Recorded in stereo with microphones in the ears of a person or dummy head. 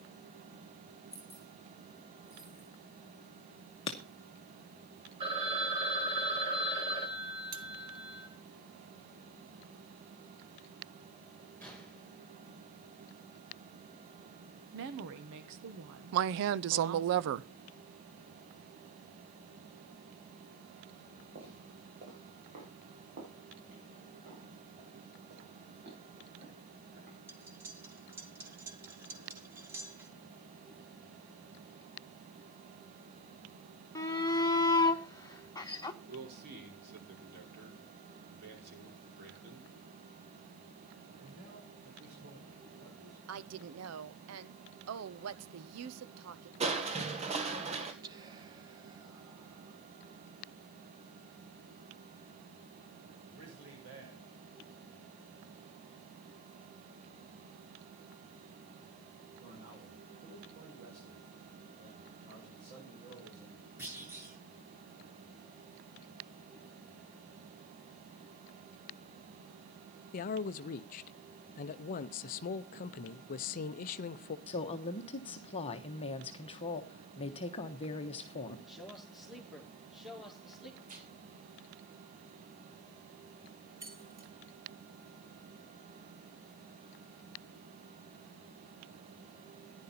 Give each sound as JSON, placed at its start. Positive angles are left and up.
{"t": 1.1, "sound": "keys jangling", "side_deg": 10, "distance_m": 4.0}
{"t": 3.9, "sound": "breaking glass", "side_deg": 25, "distance_m": 1.1}
{"t": 5.2, "sound": "a phone ringing", "side_deg": -30, "distance_m": 4.5}
{"t": 7.5, "sound": "cutlery clinking", "side_deg": -25, "distance_m": 1.1}
{"t": 11.6, "sound": "a gunshot", "side_deg": 10, "distance_m": 8.0}
{"t": 14.7, "sound": "a woman speaking", "side_deg": -70, "distance_m": 1.2}
{"t": 16.1, "sound": "a woman speaking", "side_deg": -70, "distance_m": 0.6}
{"t": 20.9, "sound": "footsteps", "side_deg": -45, "distance_m": 7.5}
{"t": 27.3, "sound": "cutlery clinking", "side_deg": -15, "distance_m": 1.9}
{"t": 34.0, "sound": "a shout", "side_deg": 20, "distance_m": 1.6}
{"t": 36.1, "sound": "a man speaking", "side_deg": -60, "distance_m": 5.0}
{"t": 41.2, "sound": "a man speaking", "side_deg": -75, "distance_m": 5.5}
{"t": 43.3, "sound": "a woman speaking", "side_deg": -80, "distance_m": 0.9}
{"t": 46.6, "sound": "crushing", "side_deg": -35, "distance_m": 1.9}
{"t": 48.0, "sound": "whispering", "side_deg": -25, "distance_m": 1.3}
{"t": 53.3, "sound": "a man speaking", "side_deg": -85, "distance_m": 8.0}
{"t": 59.4, "sound": "a man speaking", "side_deg": -45, "distance_m": 6.0}
{"t": 63.8, "sound": "a clunk", "side_deg": -15, "distance_m": 9.5}
{"t": 70.1, "sound": "a man speaking", "side_deg": 45, "distance_m": 0.6}
{"t": 74.5, "sound": "a woman speaking", "side_deg": 30, "distance_m": 1.1}
{"t": 78.7, "sound": "a man speaking", "side_deg": -5, "distance_m": 2.5}
{"t": 80.8, "sound": "tearing paper", "side_deg": -45, "distance_m": 3.0}
{"t": 83.8, "sound": "keys jangling", "side_deg": -20, "distance_m": 4.0}